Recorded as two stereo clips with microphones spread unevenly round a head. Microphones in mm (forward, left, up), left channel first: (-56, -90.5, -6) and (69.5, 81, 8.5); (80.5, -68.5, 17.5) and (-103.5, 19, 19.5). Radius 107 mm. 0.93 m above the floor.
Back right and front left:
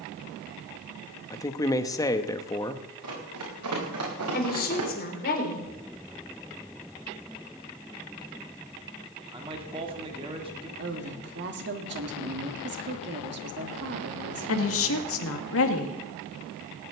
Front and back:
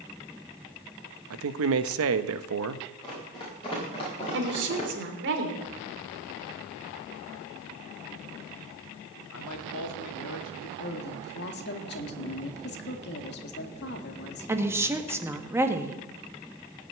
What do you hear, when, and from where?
1.3 s a man speaking: 160° left, 0.9 m
3.0 s running footsteps: 45° left, 8 m; by 4.9 s 35° left, 7 m
4.3 s a woman speaking: 175° right, 3 m
9.3 s a man speaking: 15° right, 1.9 m
10.8 s a woman speaking: 15° left, 1.8 m
14.5 s a woman speaking: 130° right, 1.6 m